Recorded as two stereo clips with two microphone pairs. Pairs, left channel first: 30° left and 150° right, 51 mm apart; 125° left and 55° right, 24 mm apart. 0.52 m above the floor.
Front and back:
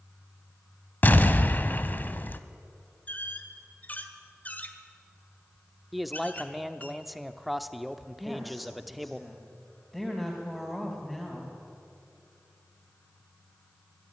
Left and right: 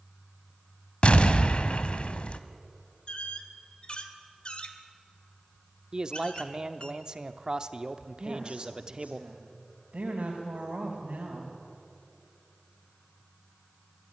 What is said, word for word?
He is like a man glancing across the open pages yes, of a table. They are not far off now.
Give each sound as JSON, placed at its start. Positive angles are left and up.
{"t": 1.0, "sound": "an explosion", "azimuth_deg": 85, "distance_m": 0.8}
{"t": 3.1, "sound": "a squeak", "azimuth_deg": 85, "distance_m": 1.4}
{"t": 5.9, "sound": "a man speaking", "azimuth_deg": -65, "distance_m": 0.7}
{"t": 8.2, "sound": "a woman speaking", "azimuth_deg": -60, "distance_m": 3.0}